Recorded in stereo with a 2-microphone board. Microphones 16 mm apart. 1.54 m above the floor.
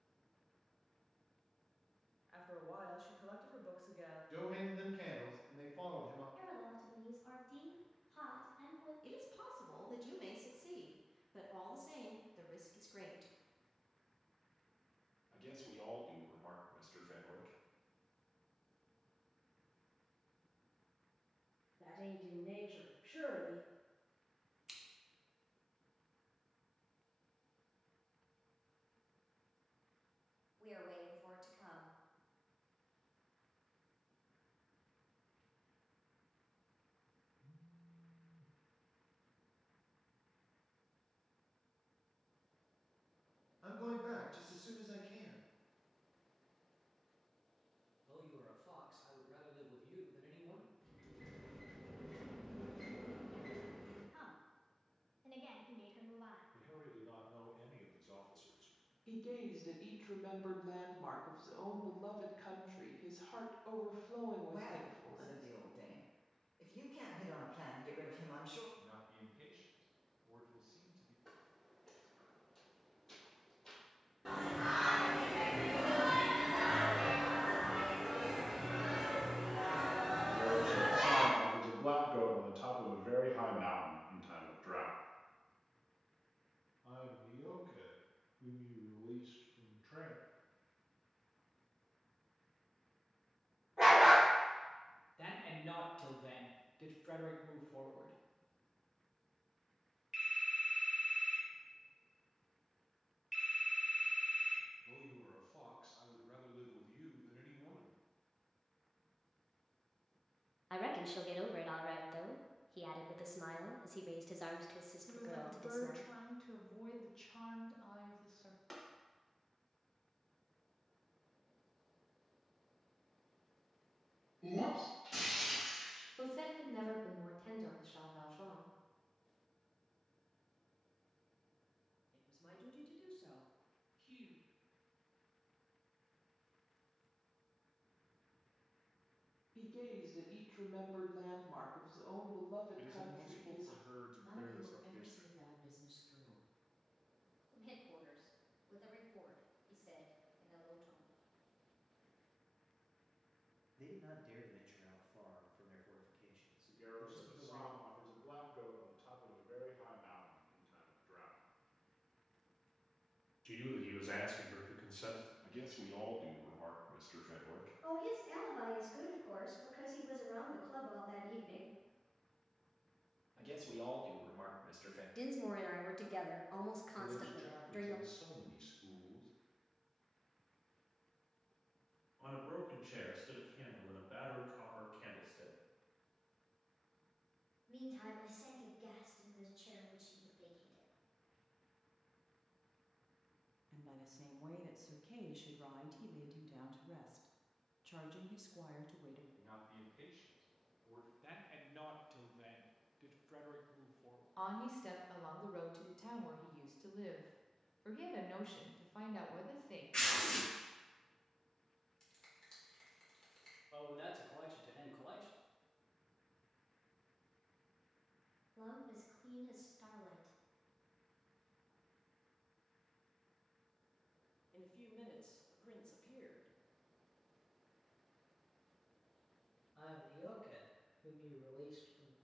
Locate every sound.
2.3 s a woman speaking: 5° right (ahead or behind), 0.7 m
4.3 s a man speaking: 5° right (ahead or behind), 1.0 m
6.3 s a woman speaking: 15° left (ahead or behind), 1.7 m
9.0 s a woman speaking: centre (ahead or behind), 0.9 m
15.3 s a man speaking: 15° left (ahead or behind), 1.1 m
21.8 s a woman speaking: 35° left (ahead or behind), 1.0 m
24.7 s scissors: 15° right (ahead or behind), 0.5 m
30.6 s a woman speaking: 25° right (ahead or behind), 0.9 m
37.4 s a phone buzzing: 75° left (ahead or behind), 0.8 m
43.6 s a man speaking: 10° left (ahead or behind), 1.5 m
48.1 s a man speaking: 30° right (ahead or behind), 1.7 m
50.8 s a sliding door: 5° left (ahead or behind), 0.8 m
54.1 s a woman speaking: 20° right (ahead or behind), 0.7 m
56.5 s a man speaking: 15° left (ahead or behind), 1.3 m
59.1 s a woman speaking: 45° left (ahead or behind), 0.8 m
64.5 s a man speaking: 30° left (ahead or behind), 0.7 m
68.8 s a man speaking: 55° right (ahead or behind), 0.8 m
71.2 s footsteps: 10° left (ahead or behind), 2.0 m; by 73.8 s 15° left (ahead or behind), 1.6 m
74.2 s singing: 25° right (ahead or behind), 1.3 m
80.2 s a man speaking: 50° right (ahead or behind), 1.1 m
86.8 s a man speaking: 40° right (ahead or behind), 1.6 m
93.8 s a dog barking: 25° right (ahead or behind), 1.5 m
95.2 s a man speaking: 75° left (ahead or behind), 0.8 m
100.1 s a phone ringing: 15° right (ahead or behind), 0.7 m
104.8 s a man speaking: 40° left (ahead or behind), 1.0 m
110.7 s a woman speaking: 5° left (ahead or behind), 0.6 m
115.1 s a woman speaking: 25° left (ahead or behind), 0.6 m
118.7 s tapping: 15° left (ahead or behind), 0.8 m
124.4 s breaking glass: 10° right (ahead or behind), 1.3 m
126.2 s a woman speaking: 30° left (ahead or behind), 1.0 m
132.1 s a woman speaking: 75° left (ahead or behind), 0.9 m
134.0 s a woman speaking: centre (ahead or behind), 1.7 m
139.6 s a woman speaking: 50° left (ahead or behind), 0.6 m
142.8 s a man speaking: 70° right (ahead or behind), 0.6 m
144.2 s a woman speaking: 20° right (ahead or behind), 1.6 m
147.5 s a woman speaking: 20° right (ahead or behind), 1.6 m
153.8 s a man speaking: 50° right (ahead or behind), 0.6 m
156.7 s a man speaking: 55° left (ahead or behind), 0.8 m
163.4 s a man speaking: 50° left (ahead or behind), 0.8 m
165.4 s a man speaking: 40° right (ahead or behind), 1.7 m
167.8 s a woman speaking: 10° left (ahead or behind), 1.6 m
173.4 s a man speaking: 10° right (ahead or behind), 1.3 m
175.2 s a woman speaking: 30° left (ahead or behind), 0.5 m
177.0 s a man speaking: 55° left (ahead or behind), 0.8 m
182.2 s a man speaking: 20° right (ahead or behind), 1.8 m
187.7 s a woman speaking: 25° right (ahead or behind), 1.5 m
193.7 s a woman speaking: 20° right (ahead or behind), 0.5 m
199.3 s a man speaking: 10° right (ahead or behind), 2.0 m
201.2 s a man speaking: 10° right (ahead or behind), 0.6 m
204.4 s a woman speaking: 30° left (ahead or behind), 0.6 m
209.9 s tearing paper: 45° left (ahead or behind), 1.0 m
212.0 s a finger snap: 30° left (ahead or behind), 1.0 m
213.7 s a man speaking: 15° left (ahead or behind), 1.2 m
218.6 s a woman speaking: 5° right (ahead or behind), 0.8 m
224.5 s a woman speaking: 65° left (ahead or behind), 0.6 m
229.8 s a man speaking: 10° left (ahead or behind), 1.7 m